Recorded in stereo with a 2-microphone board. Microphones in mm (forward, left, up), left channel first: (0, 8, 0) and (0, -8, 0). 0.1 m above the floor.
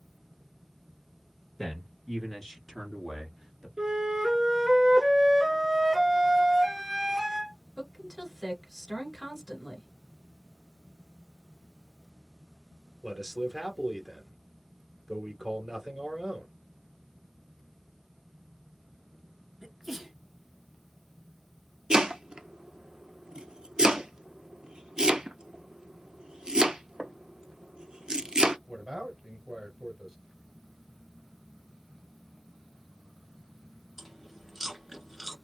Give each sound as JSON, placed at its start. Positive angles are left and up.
{"t": 1.6, "sound": "a man speaking", "side_deg": 30, "distance_m": 1.9}
{"t": 3.8, "sound": "a flute", "side_deg": -25, "distance_m": 0.8}
{"t": 7.8, "sound": "a woman speaking", "side_deg": 0, "distance_m": 1.9}
{"t": 13.0, "sound": "a man speaking", "side_deg": -5, "distance_m": 1.7}
{"t": 19.6, "sound": "a sneeze", "side_deg": -5, "distance_m": 1.2}
{"t": 21.9, "sound": "chopping", "side_deg": -40, "distance_m": 0.6}
{"t": 28.7, "sound": "a man speaking", "side_deg": -15, "distance_m": 1.7}
{"t": 34.0, "sound": "chewing", "side_deg": 0, "distance_m": 1.7}